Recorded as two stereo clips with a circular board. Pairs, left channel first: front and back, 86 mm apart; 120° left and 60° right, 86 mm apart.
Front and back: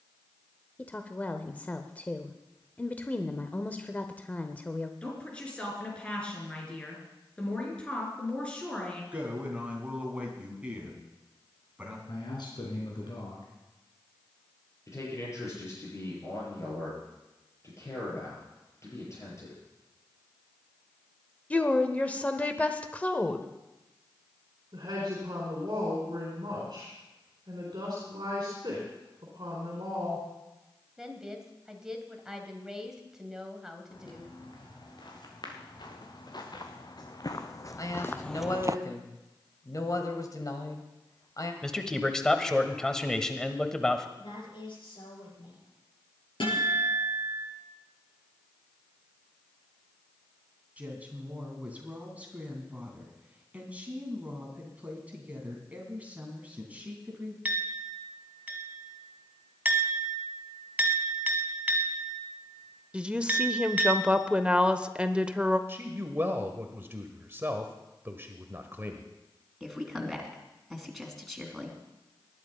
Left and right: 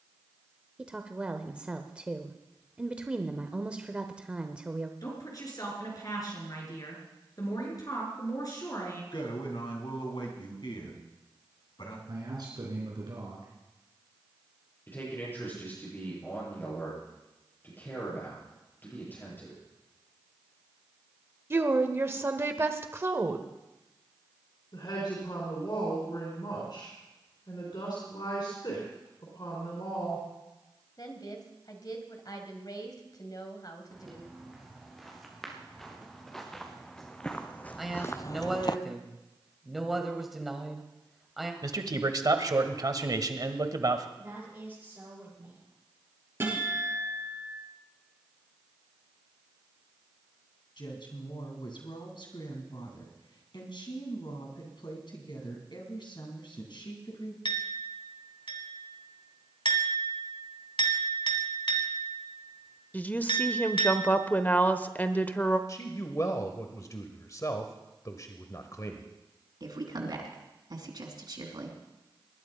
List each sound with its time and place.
0.8 s a woman speaking: 10° right, 0.9 m
5.0 s a woman speaking: 75° left, 4.5 m
9.1 s a man speaking: 105° left, 4 m
12.1 s a man speaking: 25° right, 4 m
14.9 s a man speaking: 55° left, 8.5 m
21.5 s a woman speaking: 50° right, 1.0 m
24.7 s a woman speaking: 145° left, 4.5 m
31.0 s a woman speaking: 100° left, 2 m
33.9 s footsteps: 30° left, 6 m; by 38.8 s 145° left, 0.6 m
37.8 s a man speaking: 25° left, 2 m
41.6 s a man speaking: 80° right, 1.4 m
44.2 s a woman speaking: 5° left, 10 m
46.4 s a guitar: straight ahead, 9 m
50.8 s a woman speaking: 110° left, 3.5 m
57.5 s a clink: 110° left, 1.8 m
62.9 s a woman speaking: 125° left, 0.8 m
65.7 s a man speaking: 130° left, 1.2 m
69.6 s a woman speaking: 90° right, 3 m